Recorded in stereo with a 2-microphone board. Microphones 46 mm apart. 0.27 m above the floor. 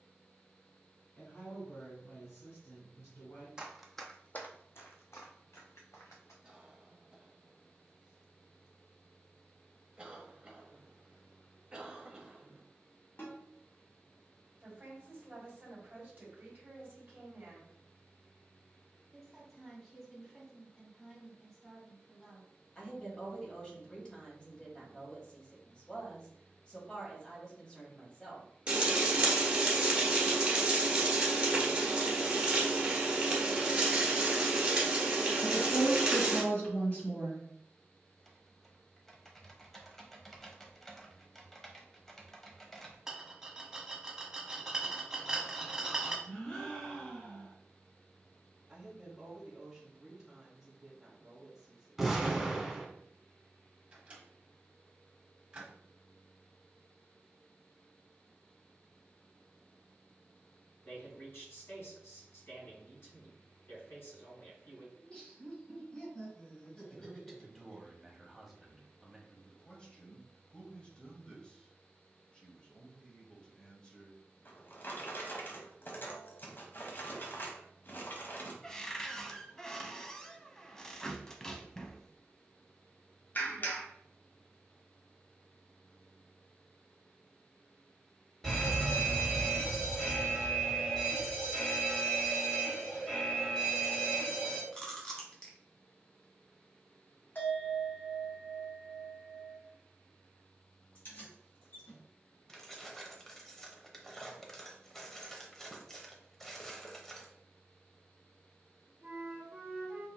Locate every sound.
1.1 s a woman speaking: 60° left (ahead or behind), 1.8 m
3.6 s running footsteps: 15° right (ahead or behind), 0.8 m; by 6.3 s 85° left, 2 m
6.4 s a cough: 20° right (ahead or behind), 1.1 m
13.2 s a snare drum: 50° left (ahead or behind), 1.8 m
14.6 s a woman speaking: 35° right (ahead or behind), 1.8 m
19.1 s a woman speaking: 5° left (ahead or behind), 1.7 m
22.8 s a woman speaking: 20° left (ahead or behind), 1.6 m
28.7 s frying: 20° right (ahead or behind), 1.3 m
35.4 s a woman speaking: 40° left (ahead or behind), 1.8 m
38.1 s typing on a keyboard: 10° left (ahead or behind), 0.8 m
43.1 s a rattle: 10° right (ahead or behind), 0.9 m
46.3 s a gasp: 15° left (ahead or behind), 1.7 m
48.7 s a woman speaking: centre (ahead or behind), 1.2 m
52.0 s an explosion: 5° right (ahead or behind), 1.1 m
53.9 s a microwave: 20° right (ahead or behind), 1.5 m
60.9 s a man speaking: 55° left (ahead or behind), 2.5 m
65.0 s laughter: 20° left (ahead or behind), 1.7 m
66.9 s a man speaking: centre (ahead or behind), 1.1 m
69.3 s a man speaking: 20° left (ahead or behind), 1.0 m
74.5 s a drawer: 50° left (ahead or behind), 0.9 m
78.6 s a cupboard door: 15° left (ahead or behind), 0.5 m
83.3 s a clap: 40° left (ahead or behind), 1.0 m
88.4 s a fire alarm: 10° left (ahead or behind), 1.9 m
94.7 s chewing: 15° left (ahead or behind), 1.2 m
97.3 s a bell: 50° left (ahead or behind), 1.4 m
101.0 s keys jangling: 45° left (ahead or behind), 1.9 m
102.5 s keys jangling: 10° left (ahead or behind), 0.8 m
109.0 s a flute: 30° right (ahead or behind), 1.7 m